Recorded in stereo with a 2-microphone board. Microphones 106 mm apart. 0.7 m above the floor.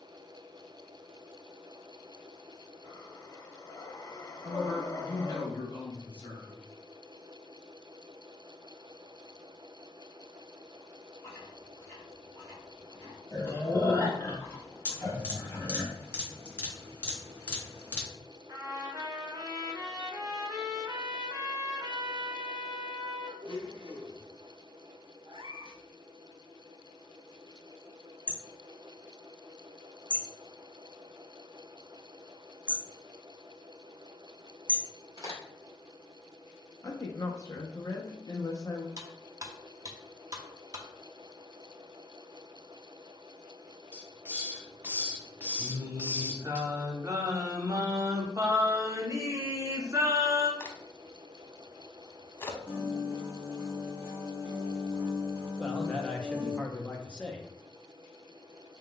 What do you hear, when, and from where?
2.8 s breathing: 35° left (ahead or behind), 0.8 m
4.4 s a man speaking: 45° left (ahead or behind), 1.7 m
11.2 s chewing: 20° left (ahead or behind), 1.2 m
14.8 s dripping: 15° left (ahead or behind), 1.1 m
18.5 s a trumpet: 35° right (ahead or behind), 0.9 m
23.4 s a blender: 55° right (ahead or behind), 1.3 m
25.3 s a cat meowing: 55° right (ahead or behind), 0.5 m
28.3 s hammering: 15° left (ahead or behind), 0.5 m
35.2 s a crack: 35° right (ahead or behind), 1.3 m
36.8 s a woman speaking: 30° left (ahead or behind), 0.6 m
39.0 s cutlery clinking: 35° right (ahead or behind), 0.6 m
43.9 s a hiss: 15° right (ahead or behind), 0.6 m
45.6 s singing: 25° right (ahead or behind), 0.7 m
50.6 s a crack: 20° left (ahead or behind), 0.7 m
52.7 s a piano: 20° left (ahead or behind), 0.9 m
55.6 s a man speaking: 5° left (ahead or behind), 0.6 m